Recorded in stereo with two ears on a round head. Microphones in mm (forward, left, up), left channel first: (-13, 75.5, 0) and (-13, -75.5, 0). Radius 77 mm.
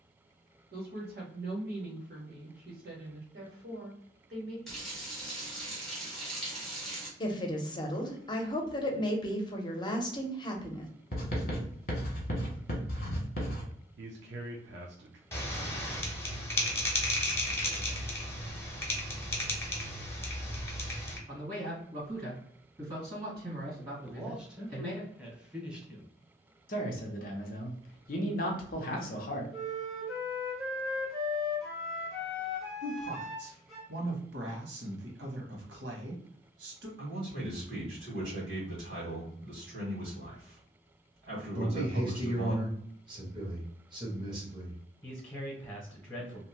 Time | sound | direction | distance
0.7 | a woman speaking | 55° right (ahead or behind) | 0.8 m
3.3 | a woman speaking | 65° right (ahead or behind) | 1.6 m
4.7 | a running tap | centre (ahead or behind) | 0.9 m
7.2 | a woman speaking | 25° left (ahead or behind) | 0.7 m
11.1 | writing | 55° left (ahead or behind) | 1.2 m
14.0 | a man speaking | 75° right (ahead or behind) | 0.6 m
15.3 | a bell | 15° left (ahead or behind) | 0.9 m
21.3 | a man speaking | 30° right (ahead or behind) | 2.0 m
24.0 | a man speaking | 5° right (ahead or behind) | 1.0 m
26.7 | a man speaking | 50° left (ahead or behind) | 0.7 m
29.5 | a flute | centre (ahead or behind) | 0.8 m
32.8 | a woman speaking | 80° right | 1.3 m
37.0 | a man speaking | 65° right (ahead or behind) | 1.6 m
41.5 | a man speaking | 25° right (ahead or behind) | 1.4 m
45.0 | a man speaking | 15° left (ahead or behind) | 1.0 m